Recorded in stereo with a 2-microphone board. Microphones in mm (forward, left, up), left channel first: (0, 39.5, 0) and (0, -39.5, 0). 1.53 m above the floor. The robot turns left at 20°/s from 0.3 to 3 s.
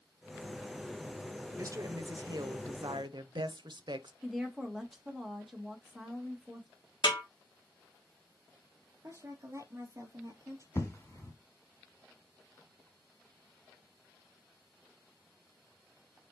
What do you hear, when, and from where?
1.6 s a woman speaking: 45° right (ahead or behind), 0.8 m; by 4.1 s 70° right (ahead or behind), 0.8 m
4.2 s a woman speaking: 5° right (ahead or behind), 1.9 m
7.0 s a snare drum: 85° left, 2 m
9.0 s a woman speaking: 40° right (ahead or behind), 3 m
10.8 s an explosion: 35° left (ahead or behind), 1.9 m